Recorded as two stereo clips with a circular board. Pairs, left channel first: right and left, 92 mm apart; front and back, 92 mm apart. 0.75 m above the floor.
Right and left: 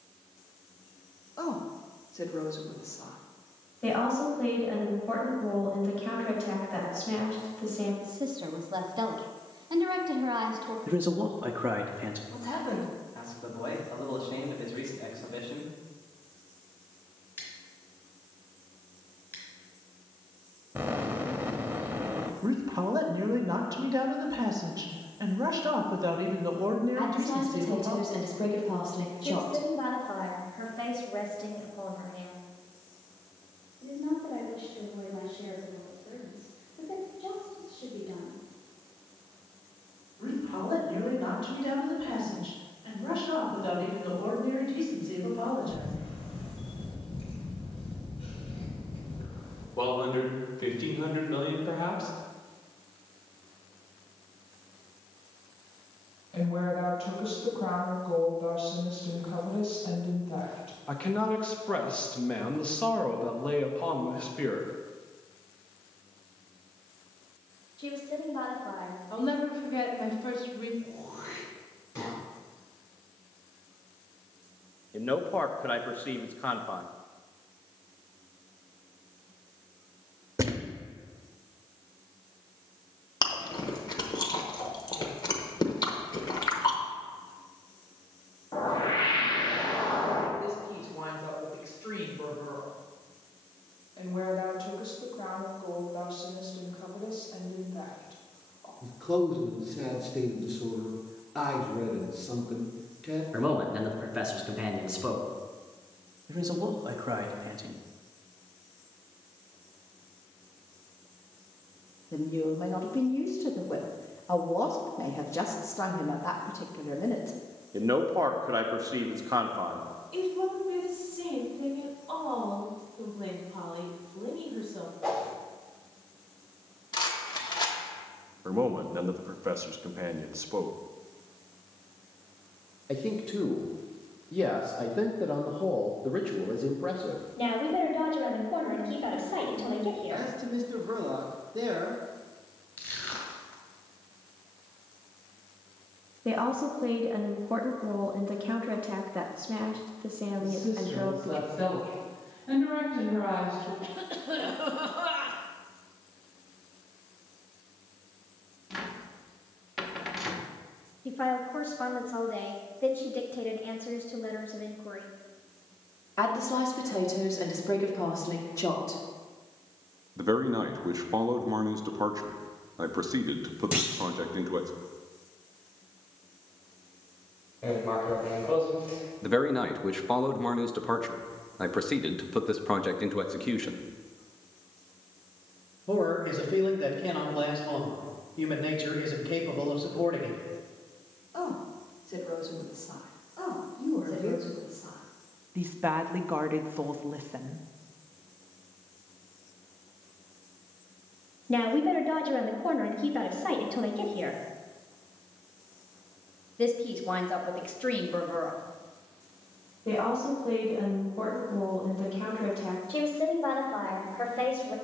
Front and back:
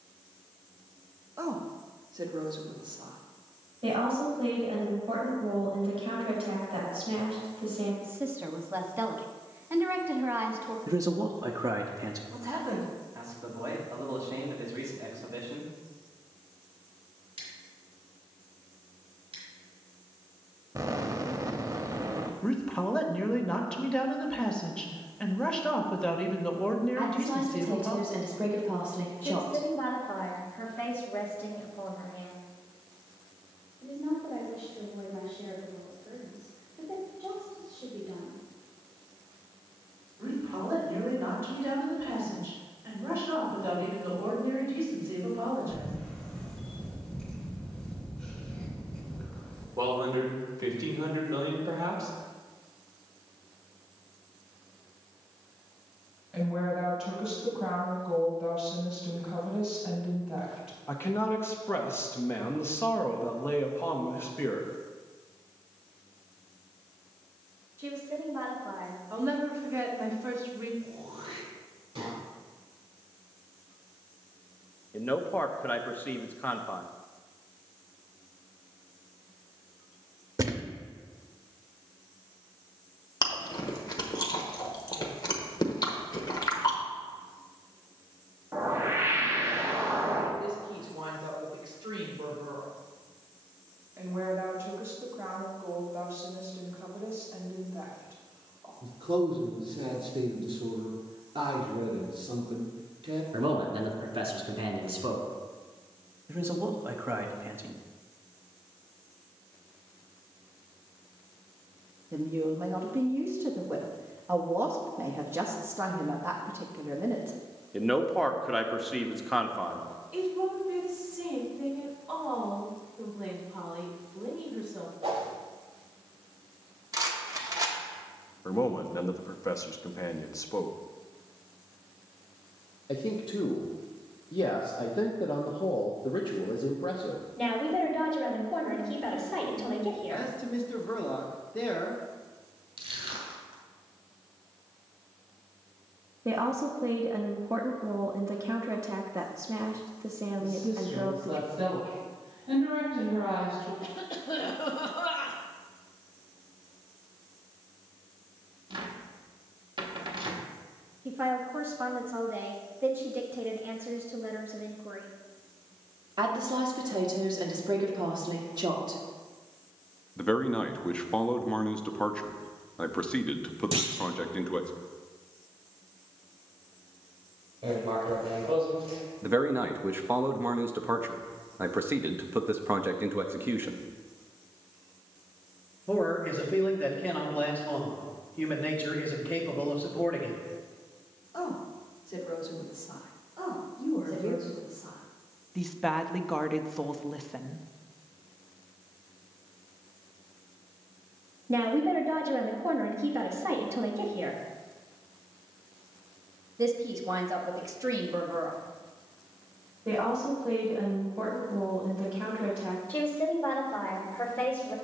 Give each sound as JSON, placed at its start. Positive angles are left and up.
{"t": 1.4, "sound": "a woman speaking", "azimuth_deg": -130, "distance_m": 0.9}
{"t": 3.8, "sound": "a woman speaking", "azimuth_deg": -160, "distance_m": 4.0}
{"t": 8.0, "sound": "a woman speaking", "azimuth_deg": 115, "distance_m": 0.9}
{"t": 10.9, "sound": "a man speaking", "azimuth_deg": 150, "distance_m": 0.6}
{"t": 12.3, "sound": "a man speaking", "azimuth_deg": -125, "distance_m": 1.9}
{"t": 17.4, "sound": "scissors", "azimuth_deg": -160, "distance_m": 2.5}
{"t": 20.8, "sound": "an explosion", "azimuth_deg": 150, "distance_m": 0.6}
{"t": 22.4, "sound": "a woman speaking", "azimuth_deg": 75, "distance_m": 1.1}
{"t": 27.0, "sound": "a woman speaking", "azimuth_deg": -105, "distance_m": 2.5}
{"t": 29.2, "sound": "a woman speaking", "azimuth_deg": -60, "distance_m": 1.6}
{"t": 33.8, "sound": "a woman speaking", "azimuth_deg": -115, "distance_m": 2.5}
{"t": 40.2, "sound": "a woman speaking", "azimuth_deg": -115, "distance_m": 3.5}
{"t": 45.7, "sound": "a camera shutter", "azimuth_deg": -85, "distance_m": 2.5}
{"t": 49.8, "sound": "a man speaking", "azimuth_deg": -130, "distance_m": 1.9}
{"t": 56.3, "sound": "a woman speaking", "azimuth_deg": -100, "distance_m": 3.0}
{"t": 60.9, "sound": "a man speaking", "azimuth_deg": -25, "distance_m": 1.0}
{"t": 67.8, "sound": "a woman speaking", "azimuth_deg": -120, "distance_m": 1.9}
{"t": 69.1, "sound": "a woman speaking", "azimuth_deg": -120, "distance_m": 1.6}
{"t": 70.8, "sound": "throat clearing", "azimuth_deg": -150, "distance_m": 3.5}
{"t": 74.9, "sound": "a man speaking", "azimuth_deg": -40, "distance_m": 0.6}
{"t": 80.4, "sound": "a thud", "azimuth_deg": 140, "distance_m": 0.5}
{"t": 83.2, "sound": "chewing", "azimuth_deg": -45, "distance_m": 1.0}
{"t": 88.5, "sound": "a whoosh", "azimuth_deg": -120, "distance_m": 1.1}
{"t": 90.4, "sound": "a woman speaking", "azimuth_deg": -145, "distance_m": 2.5}
{"t": 94.0, "sound": "a woman speaking", "azimuth_deg": -115, "distance_m": 1.8}
{"t": 98.8, "sound": "a man speaking", "azimuth_deg": 180, "distance_m": 2.5}
{"t": 103.3, "sound": "a man speaking", "azimuth_deg": 175, "distance_m": 1.7}
{"t": 106.3, "sound": "a man speaking", "azimuth_deg": 120, "distance_m": 1.0}
{"t": 112.1, "sound": "a woman speaking", "azimuth_deg": -130, "distance_m": 1.1}
{"t": 117.7, "sound": "a man speaking", "azimuth_deg": 90, "distance_m": 0.7}
{"t": 120.1, "sound": "a woman speaking", "azimuth_deg": -105, "distance_m": 2.5}
{"t": 125.0, "sound": "a whoosh", "azimuth_deg": -175, "distance_m": 1.7}
{"t": 126.9, "sound": "a rattle", "azimuth_deg": -130, "distance_m": 1.2}
{"t": 128.4, "sound": "a man speaking", "azimuth_deg": 40, "distance_m": 0.6}
{"t": 132.9, "sound": "a man speaking", "azimuth_deg": -10, "distance_m": 0.7}
{"t": 137.4, "sound": "a woman speaking", "azimuth_deg": -85, "distance_m": 2.5}
{"t": 140.1, "sound": "a man speaking", "azimuth_deg": 70, "distance_m": 1.2}
{"t": 142.8, "sound": "crushing", "azimuth_deg": -165, "distance_m": 1.9}
{"t": 146.2, "sound": "a woman speaking", "azimuth_deg": 150, "distance_m": 0.7}
{"t": 150.4, "sound": "a woman speaking", "azimuth_deg": -170, "distance_m": 3.5}
{"t": 153.8, "sound": "a cough", "azimuth_deg": 25, "distance_m": 0.6}
{"t": 158.7, "sound": "a cupboard door", "azimuth_deg": 180, "distance_m": 0.9}
{"t": 161.1, "sound": "a woman speaking", "azimuth_deg": -140, "distance_m": 1.1}
{"t": 166.2, "sound": "a woman speaking", "azimuth_deg": -145, "distance_m": 1.5}
{"t": 170.2, "sound": "a man speaking", "azimuth_deg": 75, "distance_m": 0.5}
{"t": 173.7, "sound": "a clunk", "azimuth_deg": 165, "distance_m": 1.1}
{"t": 177.6, "sound": "writing", "azimuth_deg": -165, "distance_m": 2.5}
{"t": 179.2, "sound": "a man speaking", "azimuth_deg": -170, "distance_m": 0.5}
{"t": 185.9, "sound": "a man speaking", "azimuth_deg": -70, "distance_m": 1.5}
{"t": 191.3, "sound": "a woman speaking", "azimuth_deg": -40, "distance_m": 2.0}
{"t": 193.4, "sound": "a woman speaking", "azimuth_deg": -140, "distance_m": 1.8}
{"t": 195.6, "sound": "a woman speaking", "azimuth_deg": 85, "distance_m": 0.5}
{"t": 201.5, "sound": "a woman speaking", "azimuth_deg": -155, "distance_m": 1.0}
{"t": 206.6, "sound": "a woman speaking", "azimuth_deg": -155, "distance_m": 1.0}
{"t": 209.8, "sound": "a woman speaking", "azimuth_deg": -110, "distance_m": 2.5}
{"t": 212.9, "sound": "a woman speaking", "azimuth_deg": -65, "distance_m": 2.5}